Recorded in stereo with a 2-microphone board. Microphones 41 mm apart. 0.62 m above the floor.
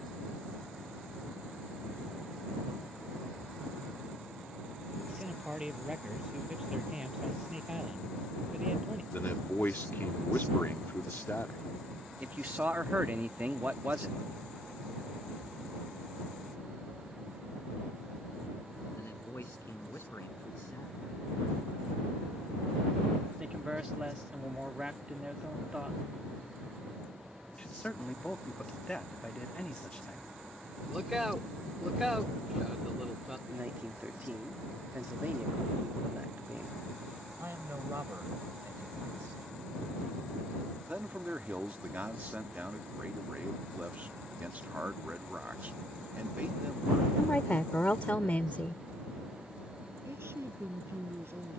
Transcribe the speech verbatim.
He's seen a party of wreckers who pitched their camps on Snake Island, where they had twenty. Then a voice came whispering through the static. If you saw or heard anything, what was it? Then a voice came whispering through the static. They conversed less and were more wrapped in their own thought. Should certainly both be put to death if I did any such thing. Look out! Look out! shouted the little puppy. nineteen thirteen, Pennsylvania completely put back to being. I am no robber, Etiquette. Then from their hills the gods sent down a great array of cliffs against hard red rocks, and bade them run. I'm right back, or I'll tell Mamsie. It should have been a few years older.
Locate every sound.
5.1 s a man speaking: 15° right (ahead or behind)
9.1 s a man speaking: 55° left (ahead or behind)
12.2 s a man speaking: 40° right (ahead or behind)
18.9 s a man speaking: 80° left
23.4 s a man speaking: 25° right (ahead or behind)
27.6 s a man speaking: 25° left (ahead or behind)
30.9 s a man speaking: 10° right (ahead or behind)
33.5 s a man speaking: 40° right (ahead or behind)
37.4 s a man speaking: 75° right (ahead or behind)
40.9 s a man speaking: 40° right (ahead or behind)
47.2 s a woman speaking: 40° left (ahead or behind)
50.0 s a woman speaking: 80° right